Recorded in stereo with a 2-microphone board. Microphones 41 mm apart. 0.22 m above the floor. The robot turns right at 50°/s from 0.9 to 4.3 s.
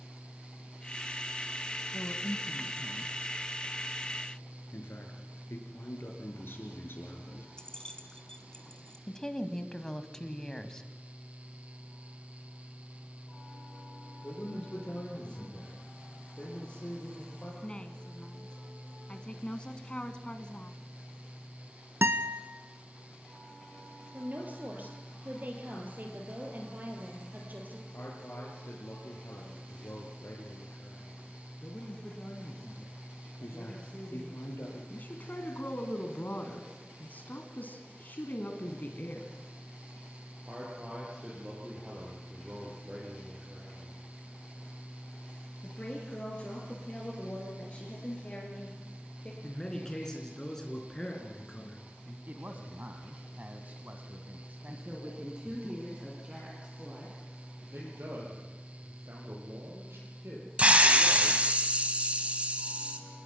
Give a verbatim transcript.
For infinite tasks. In fact, he climbed up into Sylvie's lap and... Containing the interval of two years. The women's pajamas is in there. They will save you the butt. Nay, said Myles. I take no such coward's part as that. From no source could they come save the bow and violin of Joseph. Hard by stood lovely Helen, the robe radiant with her hair. The women's pajamas is in there. In fact, he climbed up. You should try to grow a little broader and stop this shooting up into the air. Hard by stood lovely Helen, the robe radiant with her hair. The brave girl dropped the pail of oil that she had been carrying. In many cases, those who apparently recovered. It wasn't mine, as was to have been expected. Until within two years of Jack's blood, they dug and found a large pit.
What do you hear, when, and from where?
1.9 s a woman speaking: 120° left, 1.1 m; by 3.4 s 170° right, 1.1 m
4.7 s a man speaking: 65° left (ahead or behind), 4 m
7.6 s keys jangling: 20° left (ahead or behind), 1.6 m
9.1 s a woman speaking: 15° left (ahead or behind), 1.3 m
14.2 s a man speaking: 25° left (ahead or behind), 7.5 m
17.6 s a woman speaking: 25° left (ahead or behind), 1.6 m
22.0 s a guitar: 75° right (ahead or behind), 0.7 m
24.1 s a woman speaking: 45° right (ahead or behind), 4 m
27.9 s a man speaking: 60° left (ahead or behind), 3 m
31.6 s a man speaking: 25° left (ahead or behind), 2 m
33.4 s a man speaking: 80° left, 6.5 m
34.9 s a woman speaking: 45° left (ahead or behind), 2 m
40.4 s a man speaking: 30° right (ahead or behind), 4.5 m
45.6 s a woman speaking: 25° left (ahead or behind), 4 m
49.4 s a man speaking: 15° left (ahead or behind), 3 m
52.3 s a man speaking: 45° right (ahead or behind), 1.4 m
54.7 s a woman speaking: 20° right (ahead or behind), 3 m
57.6 s a man speaking: 75° right (ahead or behind), 7.5 m
60.6 s a hiss: 30° right (ahead or behind), 1.5 m